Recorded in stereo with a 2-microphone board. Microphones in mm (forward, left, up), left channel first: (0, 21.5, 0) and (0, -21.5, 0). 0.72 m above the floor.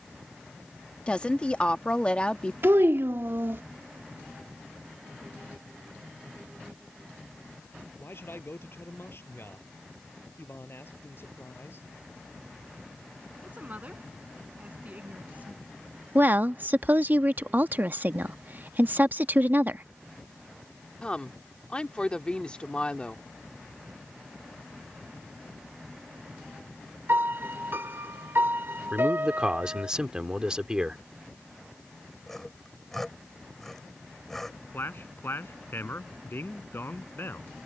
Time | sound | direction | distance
1.1 | a woman speaking | 25° left (ahead or behind) | ?
2.6 | a child speaking | 60° right (ahead or behind) | ?
8.0 | a man speaking | 65° left (ahead or behind) | ?
13.4 | a woman speaking | 40° right (ahead or behind) | ?
16.1 | a woman speaking | 45° right (ahead or behind) | ?
21.0 | a woman speaking | 25° left (ahead or behind) | ?
27.1 | a piano | 65° right (ahead or behind) | ?
28.9 | a man speaking | 20° right (ahead or behind) | ?
32.3 | sawing | 5° left (ahead or behind) | ?
34.7 | a man speaking | 60° left (ahead or behind) | ?